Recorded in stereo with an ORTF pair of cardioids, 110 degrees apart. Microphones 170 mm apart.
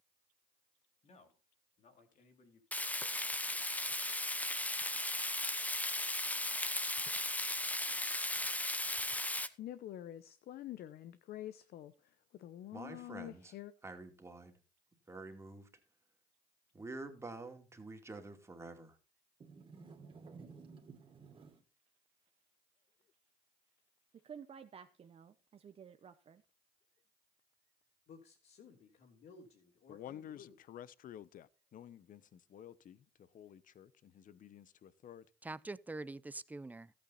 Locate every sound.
1.0 s a man speaking: 40° left, 3.5 m; by 2.6 s 60° left, 3 m
2.7 s frying: 10° left, 0.9 m
9.6 s a woman speaking: 65° left, 0.8 m
12.7 s a man speaking: 15° right, 2.5 m
19.4 s a sliding door: 30° right, 2.5 m
24.1 s a woman speaking: 35° right, 0.8 m
28.1 s a man speaking: 60° left, 3.5 m
29.9 s a man speaking: 55° left, 0.6 m
31.7 s a man speaking: 50° left, 1.0 m
35.4 s a woman speaking: 10° right, 0.5 m